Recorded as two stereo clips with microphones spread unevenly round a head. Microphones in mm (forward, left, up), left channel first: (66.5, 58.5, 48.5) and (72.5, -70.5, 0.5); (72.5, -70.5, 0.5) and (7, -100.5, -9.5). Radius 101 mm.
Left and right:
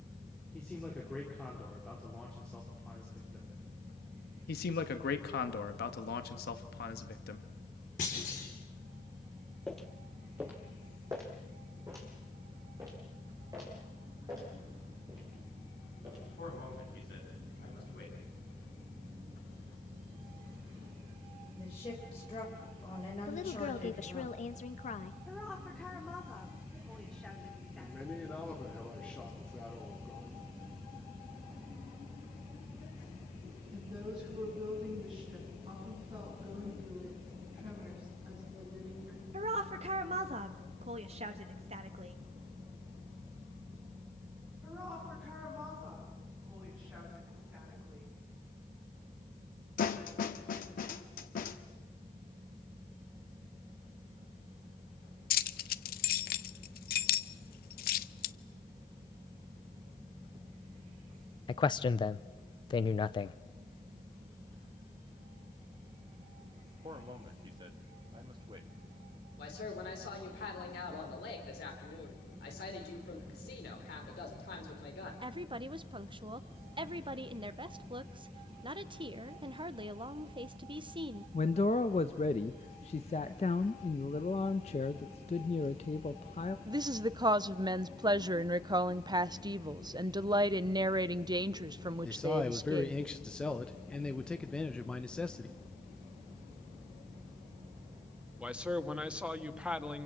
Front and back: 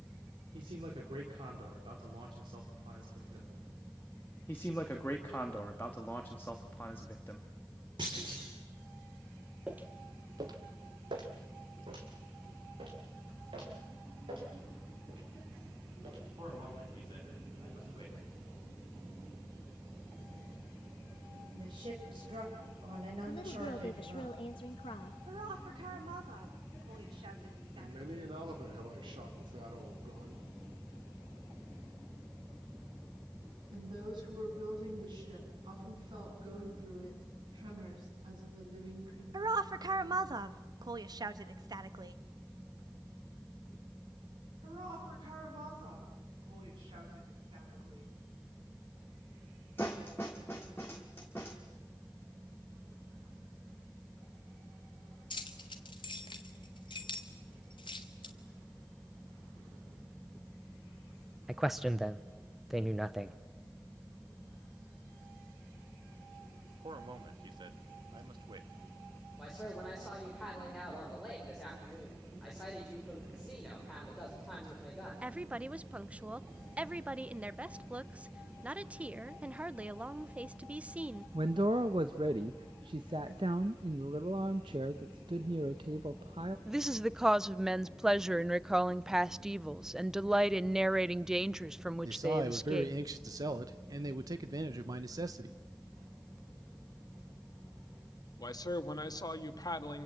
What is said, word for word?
He seemed like a great condor about to launch himself upon his victim. He seemed like a great condor about to launch himself upon his victim. For a moment, he said that I was awake. The ship struck on an uncharted The little girl gave a shrill answering cry. Hurrah for Karamava! The boys shouted as we sank. Many an elephant have I shot with that old gun. And those who were building the ship often felt going through its tremors as the living creatures. Hurrah for Karamazov! Kolya shouted ecstatically. Hurrah for Karamazov! Kolya shouted ecstatically. I questioned them. They knew nothing. For a moment, he said, I must wait. Why, sir, when I saw you paddling out on the lake this afternoon, I sighted you from the casino half a dozen times with my gun. Everybody was punctual, everybody in their best looks, not a tear, and hardly a long face to be seen. When Dora was ready, she sat down in the little armchair that stood near a table piled. This is the cause of men's pleasure in recalling past evils, and delight in narrating dangers from which they have escaped. They saw I was very anxious to sell it, and they would take advantage of my necessity. Why, sir, when I saw you paddling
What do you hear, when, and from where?
0.5 s a man speaking: straight behind, 2.5 m
4.5 s a man speaking: 105° left, 1.7 m
8.0 s a clunk: 145° left, 3.5 m
9.7 s footsteps: 125° left, 1.2 m; by 16.2 s 165° right, 9 m
16.4 s a man speaking: 135° left, 8 m
21.5 s a woman speaking: 155° left, 4.5 m
23.3 s a woman speaking: 60° left, 0.9 m
25.3 s a woman speaking: straight behind, 3 m
27.8 s a man speaking: straight behind, 3.5 m
33.7 s a woman speaking: 155° right, 8.5 m
39.3 s a woman speaking: 130° right, 1.4 m
44.6 s a woman speaking: 165° right, 8 m
49.8 s a snare drum: 100° left, 1.3 m
55.3 s keys jangling: 85° left, 0.6 m
61.5 s a man speaking: 145° left, 0.6 m
66.8 s a man speaking: 150° right, 1.6 m
69.4 s a man speaking: 115° left, 5 m
75.2 s a woman speaking: 95° right, 1.0 m
81.3 s a man speaking: 155° left, 0.5 m
86.7 s a woman speaking: 80° right, 0.6 m
92.0 s a man speaking: 170° right, 0.8 m
98.4 s a man speaking: 10° right, 1.6 m